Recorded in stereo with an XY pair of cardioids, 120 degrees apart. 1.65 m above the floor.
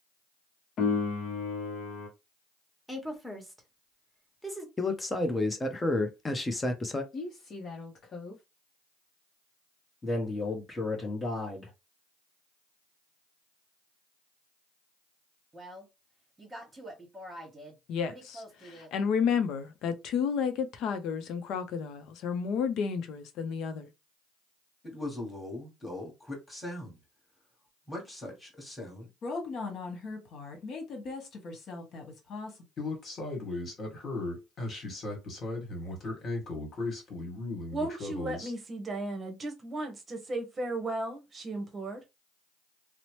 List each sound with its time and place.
0.8 s a piano: 55° left, 0.7 m
2.9 s a woman speaking: straight ahead, 1.1 m
4.8 s a man speaking: 15° left, 0.6 m
7.1 s a woman speaking: 40° left, 0.8 m
10.0 s a man speaking: 15° left, 1.0 m
15.5 s a woman speaking: 20° right, 1.2 m
17.9 s a woman speaking: 70° left, 0.6 m
24.8 s a man speaking: 10° left, 1.5 m
29.2 s a woman speaking: 50° left, 1.3 m
32.8 s a man speaking: 40° left, 1.5 m
37.7 s a woman speaking: 30° right, 0.9 m